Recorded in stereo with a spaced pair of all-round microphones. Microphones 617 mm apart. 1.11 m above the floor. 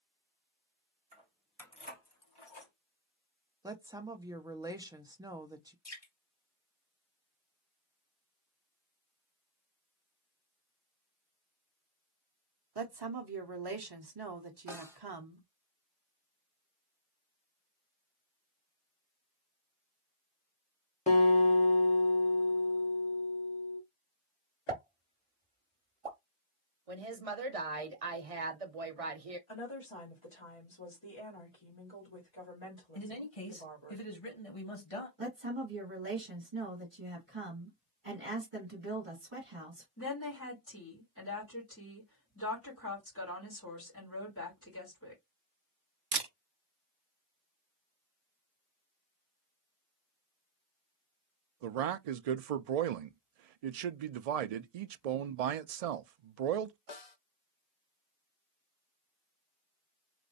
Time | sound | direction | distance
1.1 | keys jangling | 15° right (ahead or behind) | 1.7 m
3.6 | a woman speaking | 5° right (ahead or behind) | 0.5 m
5.8 | dripping | 25° left (ahead or behind) | 2.5 m
12.8 | a woman speaking | 40° right (ahead or behind) | 0.6 m
14.7 | a snare drum | 5° right (ahead or behind) | 0.7 m
21.1 | a guitar | 10° left (ahead or behind) | 1.1 m
24.7 | a pop | 60° right (ahead or behind) | 1.0 m
26.9 | a woman speaking | 65° right (ahead or behind) | 0.8 m
29.5 | a woman speaking | 50° left (ahead or behind) | 1.7 m
33.0 | a man speaking | 60° left (ahead or behind) | 1.5 m
35.2 | a woman speaking | 45° right (ahead or behind) | 1.8 m
40.0 | a woman speaking | 20° left (ahead or behind) | 2.5 m
46.1 | a camera shutter | 45° right (ahead or behind) | 0.6 m
51.6 | a man speaking | 80° right | 0.5 m
56.9 | a snare drum | 70° left (ahead or behind) | 0.8 m